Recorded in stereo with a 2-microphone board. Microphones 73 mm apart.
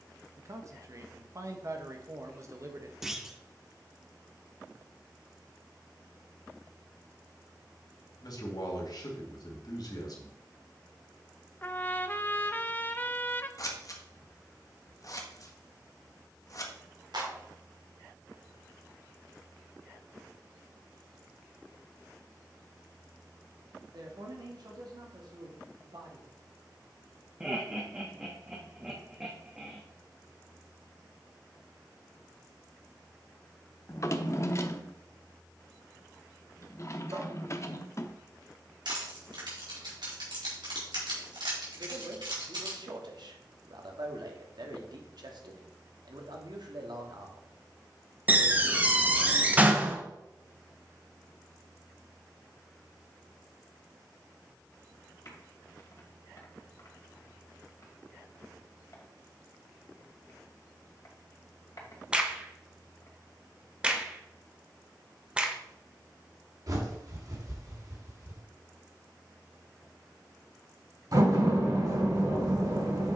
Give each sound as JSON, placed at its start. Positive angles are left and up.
{"t": 0.4, "sound": "a man speaking", "side_deg": -45, "distance_m": 1.1}
{"t": 3.0, "sound": "a clunk", "side_deg": -5, "distance_m": 0.7}
{"t": 8.2, "sound": "a man speaking", "side_deg": 60, "distance_m": 1.9}
{"t": 11.6, "sound": "a trumpet", "side_deg": 25, "distance_m": 0.6}
{"t": 13.6, "sound": "scissors", "side_deg": 50, "distance_m": 1.1}
{"t": 17.1, "sound": "a clap", "side_deg": -70, "distance_m": 2.5}
{"t": 23.9, "sound": "a man speaking", "side_deg": -65, "distance_m": 2.0}
{"t": 27.4, "sound": "laughter", "side_deg": -15, "distance_m": 1.1}
{"t": 33.9, "sound": "a drawer", "side_deg": 40, "distance_m": 0.7}
{"t": 37.1, "sound": "a cupboard door", "side_deg": -60, "distance_m": 3.5}
{"t": 38.9, "sound": "crushing", "side_deg": -80, "distance_m": 4.5}
{"t": 41.8, "sound": "a man speaking", "side_deg": -70, "distance_m": 1.6}
{"t": 48.3, "sound": "a door slam", "side_deg": -20, "distance_m": 0.8}
{"t": 55.2, "sound": "typing on a keyboard", "side_deg": 45, "distance_m": 1.9}
{"t": 62.1, "sound": "a crack", "side_deg": -15, "distance_m": 0.9}
{"t": 66.7, "sound": "a bird", "side_deg": -55, "distance_m": 2.5}
{"t": 71.1, "sound": "a door slam", "side_deg": -55, "distance_m": 5.0}